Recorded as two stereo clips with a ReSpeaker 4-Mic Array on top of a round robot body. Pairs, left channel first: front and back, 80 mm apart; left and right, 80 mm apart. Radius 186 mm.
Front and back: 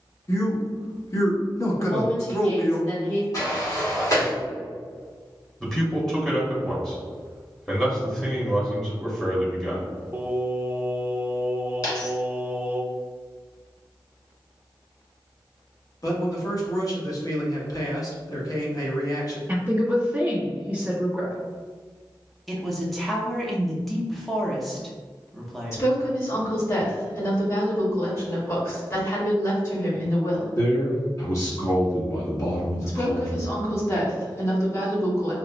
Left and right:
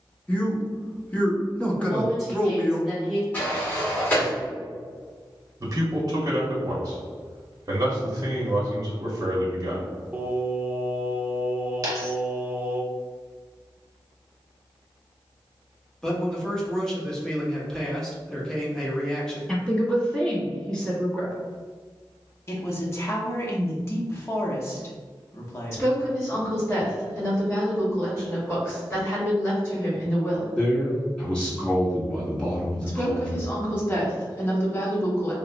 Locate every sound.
0.3 s a man speaking: 25° left, 1.1 m
1.8 s a woman speaking: straight ahead, 1.5 m
3.3 s a sliding door: 25° left, 1.5 m
5.6 s a man speaking: 85° right, 1.0 m
10.1 s singing: 140° right, 0.7 m
11.8 s a dropped coin: 40° right, 0.9 m
16.0 s a man speaking: 10° left, 1.1 m
19.5 s a woman speaking: 155° left, 1.5 m
22.5 s a man speaking: 85° left, 0.9 m
25.7 s a woman speaking: 30° left, 2.0 m
30.6 s a man speaking: 15° left, 1.5 m
32.9 s a woman speaking: 40° left, 1.2 m